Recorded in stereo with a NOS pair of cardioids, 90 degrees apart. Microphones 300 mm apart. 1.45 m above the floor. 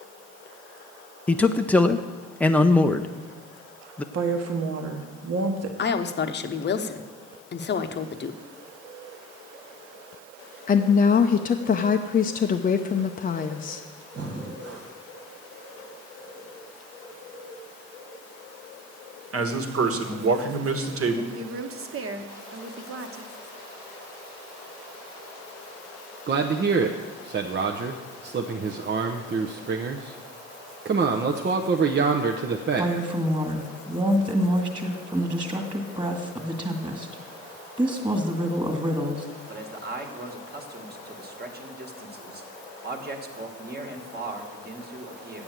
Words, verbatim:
He took the tiller and unmoored. The fire from water warmed it. I always thought it should be Wilson, and so I told the Duke. And now he took the high priesthood away from Matthias. As this person walking amidst the table, we have room to spare, and we'd be glad to. Glad to hear it, said Roger, slipping his arm through Springer's. Come on, let's walk over yonder to the fence. Fire from water, warmth and moisture from the destructive breath of the tempest. This was the riddle of riddles. But as the eye grows accustomed to the stretching distances, objects both near and far begin to appear.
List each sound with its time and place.
1.3 s a man speaking: 5° left, 0.5 m
4.1 s a woman speaking: 55° right, 1.1 m
5.8 s a woman speaking: 35° left, 0.9 m
10.7 s a woman speaking: 30° left, 0.6 m
14.1 s breathing: 55° right, 1.6 m
19.3 s a man speaking: 50° right, 1.4 m
21.3 s a woman speaking: 45° right, 1.2 m
26.3 s a man speaking: 35° right, 0.7 m
32.8 s a woman speaking: 15° right, 1.9 m
39.5 s a man speaking: 30° right, 1.4 m